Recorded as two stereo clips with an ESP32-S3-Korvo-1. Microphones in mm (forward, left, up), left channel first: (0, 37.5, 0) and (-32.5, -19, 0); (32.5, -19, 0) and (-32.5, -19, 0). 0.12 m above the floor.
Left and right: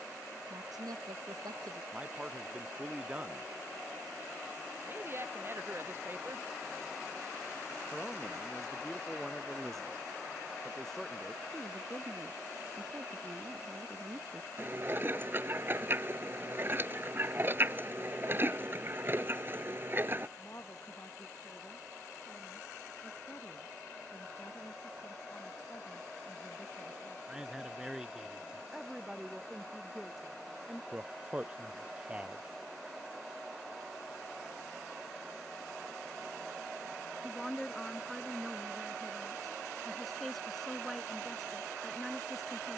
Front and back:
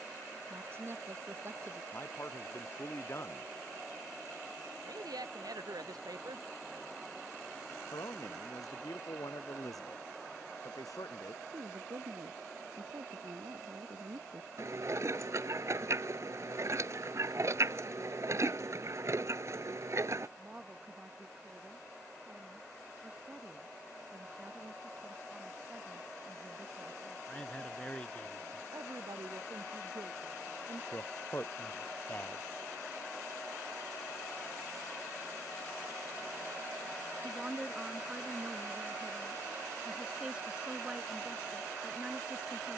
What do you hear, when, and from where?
0.5 s a woman speaking: 130° right
1.9 s a man speaking: 50° right
4.8 s a man speaking: 170° right
7.9 s a man speaking: 25° right
11.5 s a woman speaking: 170° right
14.6 s dishes clattering: 165° right
20.4 s a woman speaking: 110° left
27.3 s a man speaking: 50° right
28.7 s a woman speaking: 150° left
30.9 s a man speaking: 50° right
37.2 s a woman speaking: 145° left